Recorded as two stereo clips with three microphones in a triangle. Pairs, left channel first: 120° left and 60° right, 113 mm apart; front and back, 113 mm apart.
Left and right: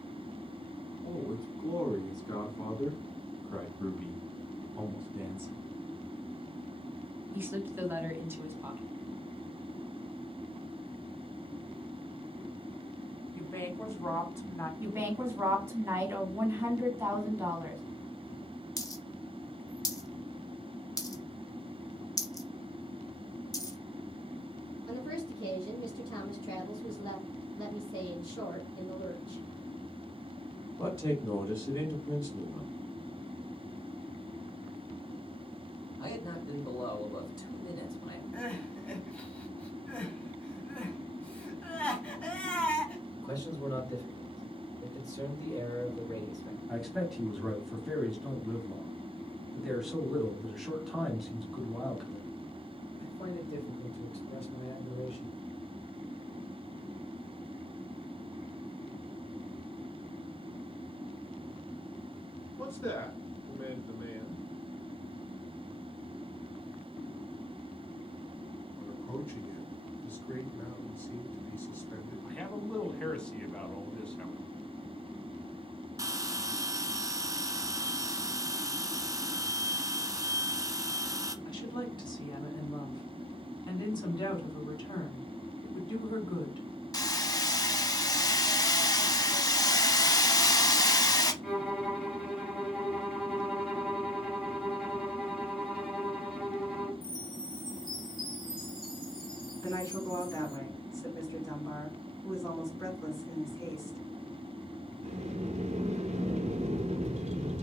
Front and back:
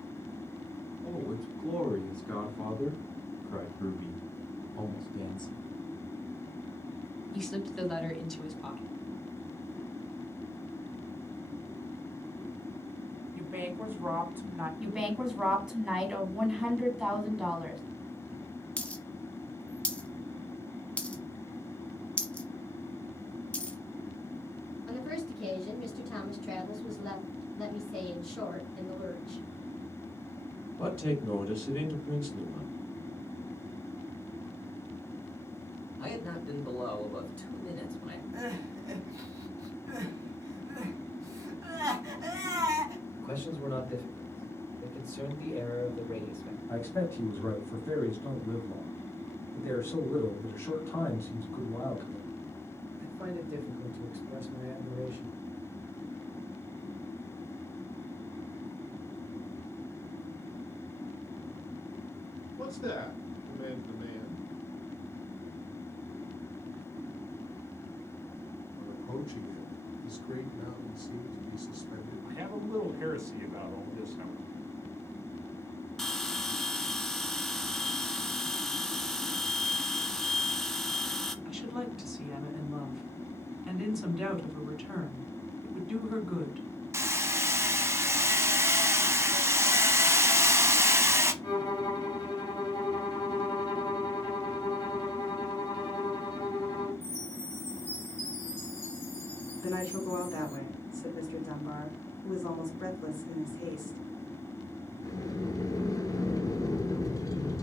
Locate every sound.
1.0 s a man speaking: 85° left, 3 m; by 5.7 s 10° right, 1.8 m
7.3 s a woman speaking: 80° right, 1.1 m
13.3 s a woman speaking: 135° left, 1.0 m
14.8 s a woman speaking: 105° right, 1.7 m
18.8 s a dropped coin: 75° left, 0.9 m
24.9 s a woman speaking: 85° left, 2.5 m
30.8 s a man speaking: 70° left, 3.5 m
36.0 s a man speaking: 75° left, 3 m
38.3 s crying: 175° right, 1.4 m
43.1 s a man speaking: 65° left, 3.5 m
46.7 s a man speaking: 25° left, 1.5 m
53.0 s a man speaking: 115° left, 2.5 m
62.6 s a man speaking: 50° left, 2.5 m
68.8 s a man speaking: 50° left, 3 m
72.2 s a man speaking: 170° right, 1.1 m
76.0 s a bell: 85° right, 0.6 m
81.5 s a woman speaking: 95° left, 2.0 m
86.9 s hammering: 135° left, 0.6 m
91.4 s a violin: 25° left, 1.4 m
97.0 s a chime: 70° left, 3 m
99.6 s a woman speaking: 60° left, 3 m
105.0 s a sliding door: 55° right, 0.6 m